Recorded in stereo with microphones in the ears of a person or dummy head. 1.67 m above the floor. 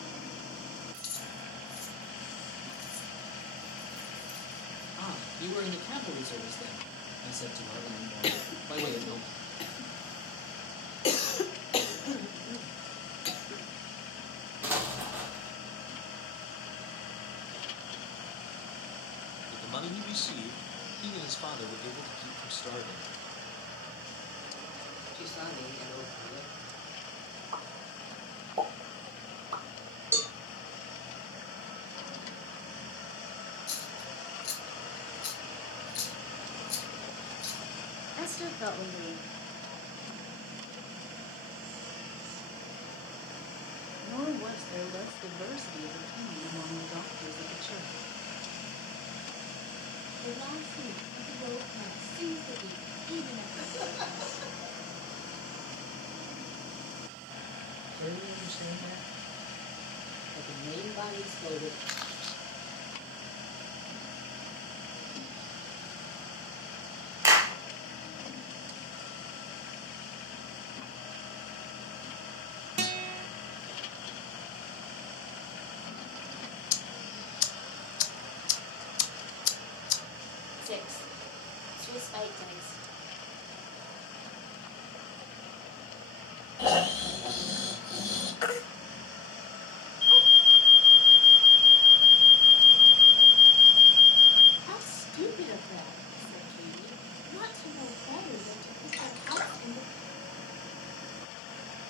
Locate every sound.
0.9 s keys jangling: 55° left (ahead or behind), 1.7 m; by 4.9 s 25° left (ahead or behind), 3 m
5.0 s a man speaking: 20° left (ahead or behind), 1.5 m
8.2 s a cough: 30° left (ahead or behind), 0.8 m
14.6 s an explosion: 10° right (ahead or behind), 1.4 m
19.5 s a man speaking: 35° left (ahead or behind), 1.0 m
25.1 s a man speaking: centre (ahead or behind), 3.5 m
27.5 s a pop: 30° right (ahead or behind), 1.7 m
30.1 s a cowbell: 10° right (ahead or behind), 1.1 m
33.7 s a dropped coin: 50° left (ahead or behind), 2.5 m
38.2 s a woman speaking: 10° left (ahead or behind), 0.6 m
44.0 s a woman speaking: centre (ahead or behind), 1.2 m
50.1 s a woman speaking: 30° right (ahead or behind), 2.5 m
53.5 s laughter: centre (ahead or behind), 4 m
57.6 s a man speaking: 60° right (ahead or behind), 0.8 m
60.3 s a woman speaking: 30° left (ahead or behind), 0.9 m
61.9 s crumpling: 5° left (ahead or behind), 1.0 m
67.2 s a clap: 15° right (ahead or behind), 0.9 m
72.8 s a guitar: 30° right (ahead or behind), 0.6 m
76.7 s ticking: 50° left (ahead or behind), 0.6 m
80.6 s a woman speaking: 5° right (ahead or behind), 1.5 m
86.6 s snoring: 20° left (ahead or behind), 1.3 m
88.4 s a baby crying: 25° left (ahead or behind), 0.5 m
90.0 s an alarm: 5° left (ahead or behind), 3 m
94.7 s a woman speaking: 70° left (ahead or behind), 1.6 m
98.9 s dripping: 45° left (ahead or behind), 1.2 m